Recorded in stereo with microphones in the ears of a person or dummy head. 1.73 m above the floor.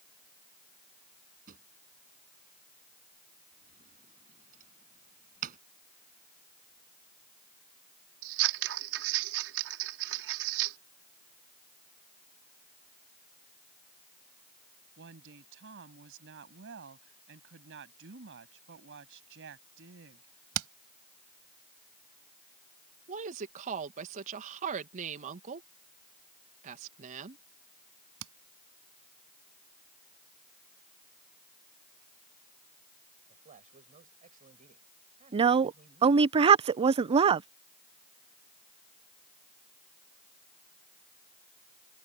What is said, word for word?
One day Tom was not well and could not do much but watch Jack dig. "Why is it called by such a horrid name, Uncle?" asked Nan. The flesh was most excellent eating. No, only perhaps it wasn't love.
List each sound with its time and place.
1.5 s a drawer: 45° right (ahead or behind)
8.2 s scissors: 75° right (ahead or behind)
15.0 s a woman speaking: 65° right (ahead or behind)
20.6 s hammering: 80° right
23.1 s a woman speaking: 40° right (ahead or behind)
28.2 s hammering: 75° right (ahead or behind)
33.3 s a man speaking: 45° right (ahead or behind)
35.3 s a woman speaking: 35° right (ahead or behind)